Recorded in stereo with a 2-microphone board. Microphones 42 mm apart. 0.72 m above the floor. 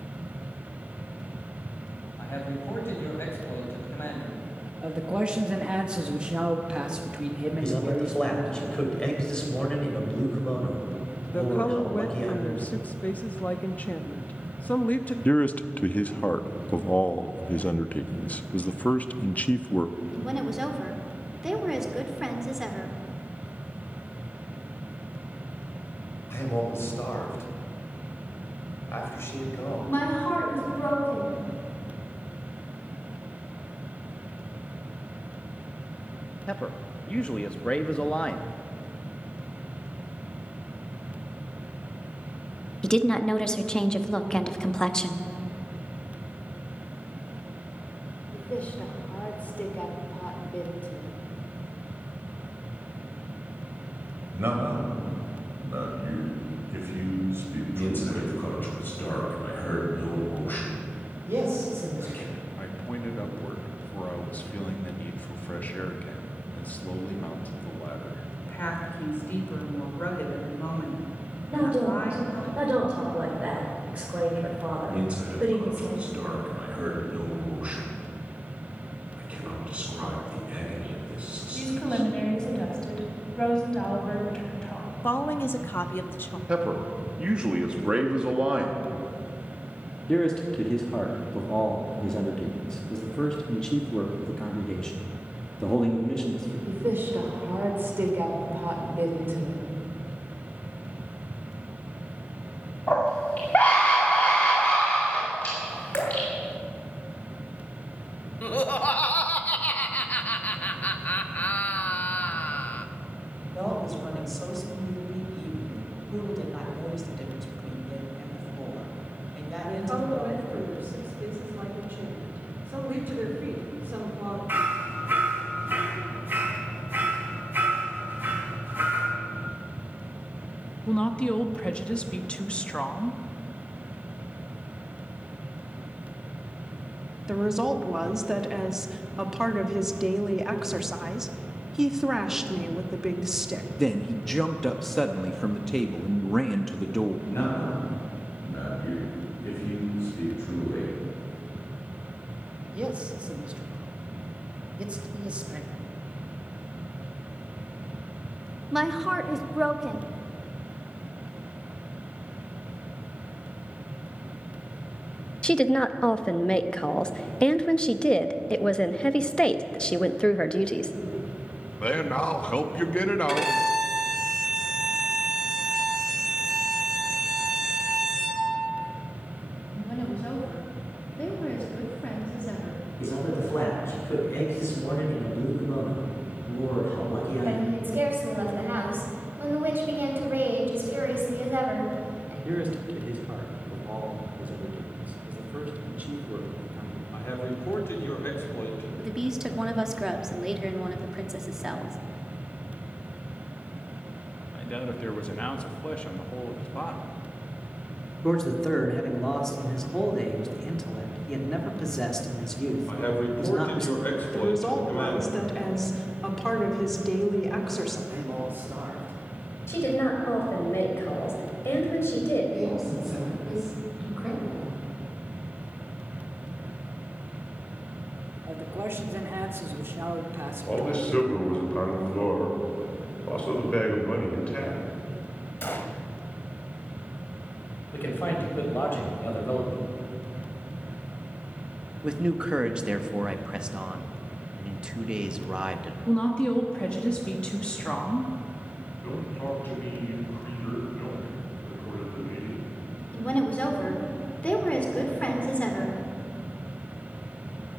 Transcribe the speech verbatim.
I have reported your exploit to the commander. Of the questions and answers which now pass between him and He's on his lap. She cooked eggs this morning in a blue kimono. The Lord, color went under six spaces like enchantment. Some leaped to... Dearest to his heart of all of his undertakings was the first and chief work. When it was over, they were as good friends as ever. I am almost starved. After she had gone. My heart was broken. Pepper, usually as brave as a lion. He did not notice her change of look and of complexion. He fished a hard stick out of the pot and bit into it. No, no, not you. If you speak the inside of the cottage was dark, and I heard no emotion. Yes, significant. I pointed upward, for I was feeling the need for fresh air again, and slowly mounted the ladder. The path became steeper and more rugged every moment. Now don't, now don't talk like that, exclaimed her father. The inside of the cottage was dark, and I heard no emotion. I cannot describe the agony of this. These preliminaries adjusted, Rose and Oliver returned home. Following is a copy of the chart. Pepper, usually as brave as a lion. Dearest to his heart of all his undertakings was the first and chief work of the congregation, the holy missions. He fished a hard stick out of the pot and bit into it. Bell was running so smoothly evenly, Poodle did not notice the difference between him and the floor. And that into the went through six spaces like a chain. Some leaped to their feet, some flopped. Will not the old prejudice be too strong? The result was that as a part of his daily exercise, he thrashed me with the big stick. Then he jumped up suddenly from the table and ran to the door. No, not you. If you speak truly. Yes, said Mister Poe. It's to be expected. My heart is broken. She did not often make calls, and when she did, it was in heavy state that she went through her duties. Then I'll help you get it out. And when it was over, they were as good friends as ever. He's up at the flat. She cooked eggs this morning in a blue kimono. Lord, how lucky I am. He had scarcely left the house when the witch began to rage as furiously as ever. Dearest to his heart of all his undertakings was the first and chief work of the company. I have reported your exploit. The bees took one of us grubs and laid her in one of the princess's cells. I doubt if there was an ounce of flesh on the whole of his body. George the Third, having lost in his old age the intellect he had never possessed in his youth, I have reported your exploit. The result was that as a part of his daily exercise, I'm all starved. She did not often make calls, and when she did, it was incredible. Of the questions and answers which now had passed. All this silver was upon the floor, also the bag of money intact. We can find a good lodging in the other building. With new courage, therefore, I pressed on, and in two days arrived at... Will not the old prejudice be too strong? Don't talk to me, you creeper, don't, according to me. When it was over, they were as good friends as ever.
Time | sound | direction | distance
2.2 | a man speaking | 65° left (ahead or behind) | 3.5 m
4.8 | a man speaking | 25° right (ahead or behind) | 0.9 m
7.6 | a man speaking | 20° left (ahead or behind) | 3.5 m
11.3 | a woman speaking | 35° left (ahead or behind) | 0.5 m
15.2 | a man speaking | 35° left (ahead or behind) | 0.6 m
20.1 | a woman speaking | 10° right (ahead or behind) | 1.6 m
26.3 | a man speaking | 80° left | 3 m
29.9 | a woman speaking | 55° left (ahead or behind) | 5 m
36.5 | a man speaking | 25° left (ahead or behind) | 0.5 m
42.8 | a woman speaking | 15° left (ahead or behind) | 0.8 m
48.3 | a woman speaking | 35° left (ahead or behind) | 2 m
54.3 | a man speaking | 70° right (ahead or behind) | 3 m
57.7 | a man speaking | 50° left (ahead or behind) | 5 m
61.2 | a man speaking | 75° right (ahead or behind) | 3.5 m
62.6 | a man speaking | 40° left (ahead or behind) | 1.4 m
68.4 | a woman speaking | 50° left (ahead or behind) | 2.5 m
71.5 | a woman speaking | 35° right (ahead or behind) | 2 m
74.9 | a man speaking | 35° right (ahead or behind) | 4.5 m
81.5 | a woman speaking | 20° left (ahead or behind) | 3.5 m
85.0 | a woman speaking | 55° left (ahead or behind) | 0.7 m
86.5 | a man speaking | 25° right (ahead or behind) | 1.1 m
90.1 | a man speaking | 15° left (ahead or behind) | 1.1 m
96.7 | a woman speaking | 60° right (ahead or behind) | 3 m
102.9 | a scream | 45° left (ahead or behind) | 2 m
105.9 | dripping | 65° left (ahead or behind) | 3 m
108.4 | laughter | 40° left (ahead or behind) | 1.0 m
113.4 | a woman speaking | centre (ahead or behind) | 3 m
119.7 | a woman speaking | 55° right (ahead or behind) | 2 m
124.5 | hammering | 55° right (ahead or behind) | 4.5 m
130.9 | a woman speaking | 25° left (ahead or behind) | 0.8 m
137.3 | a woman speaking | 10° right (ahead or behind) | 1.0 m
143.8 | a man speaking | 5° left (ahead or behind) | 0.6 m
147.3 | a man speaking | 80° left | 5 m
152.7 | a man speaking | 30° right (ahead or behind) | 1.4 m
158.7 | a woman speaking | 5° right (ahead or behind) | 1.0 m
165.4 | a woman speaking | 20° left (ahead or behind) | 0.5 m
171.8 | a man speaking | 30° left (ahead or behind) | 1.0 m
173.3 | a violin | 10° right (ahead or behind) | 2 m
179.7 | a woman speaking | 40° left (ahead or behind) | 1.7 m
183.0 | a man speaking | 85° left | 6.5 m
187.4 | a woman speaking | 55° right (ahead or behind) | 3.5 m
192.4 | a man speaking | 40° right (ahead or behind) | 2 m
197.1 | a man speaking | 65° left (ahead or behind) | 2.5 m
199.0 | a woman speaking | 15° right (ahead or behind) | 1.2 m
204.5 | a man speaking | 25° left (ahead or behind) | 1.2 m
208.2 | a man speaking | 15° left (ahead or behind) | 1.6 m
212.9 | a man speaking | 45° left (ahead or behind) | 3 m
214.3 | a woman speaking | 5° left (ahead or behind) | 2 m
218.1 | a man speaking | 55° right (ahead or behind) | 2 m
219.7 | a woman speaking | 75° left (ahead or behind) | 3.5 m
222.5 | a woman speaking | 5° right (ahead or behind) | 4 m
228.4 | a man speaking | 65° right (ahead or behind) | 1.5 m
230.7 | a man speaking | 30° left (ahead or behind) | 3 m
235.6 | a gunshot | 60° left (ahead or behind) | 1.2 m
237.9 | a man speaking | 55° left (ahead or behind) | 3 m
242.0 | a man speaking | 25° right (ahead or behind) | 0.9 m
246.1 | a woman speaking | 25° left (ahead or behind) | 1.1 m
249.0 | a man speaking | 55° left (ahead or behind) | 5 m
253.1 | a woman speaking | 35° left (ahead or behind) | 2.5 m